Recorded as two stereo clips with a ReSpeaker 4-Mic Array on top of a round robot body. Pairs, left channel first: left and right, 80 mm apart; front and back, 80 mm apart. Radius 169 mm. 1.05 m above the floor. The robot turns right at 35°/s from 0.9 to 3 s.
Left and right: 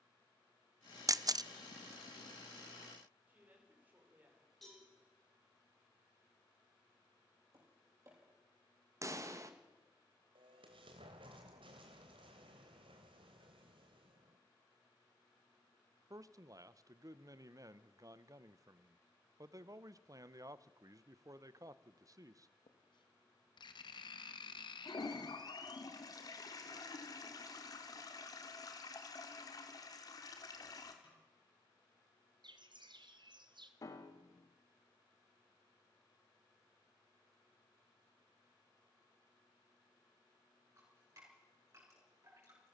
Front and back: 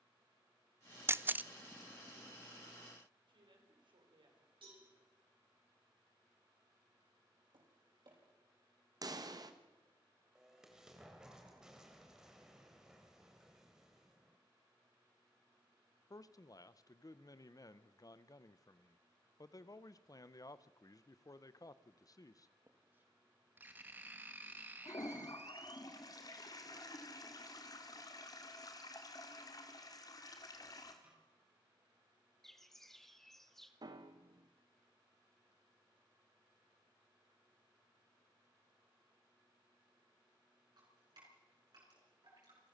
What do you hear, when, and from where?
1.1 s a camera shutter: 125° right, 0.5 m; by 1.5 s 110° right, 0.5 m
3.3 s a woman speaking: 160° right, 5 m
4.6 s a cowbell: straight behind, 8.5 m
7.5 s tapping: 145° right, 7.5 m
9.0 s a pop: 140° right, 1.5 m
10.3 s an explosion: 100° right, 1.3 m
16.1 s a man speaking: 45° right, 0.8 m
22.7 s writing: 110° left, 1.5 m
24.9 s a toilet flushing: 45° left, 1.5 m
31.0 s a snare drum: 110° left, 7 m
32.4 s a bird: 85° right, 1.5 m
33.8 s a piano: 140° left, 1.2 m
40.8 s dripping: 145° right, 6 m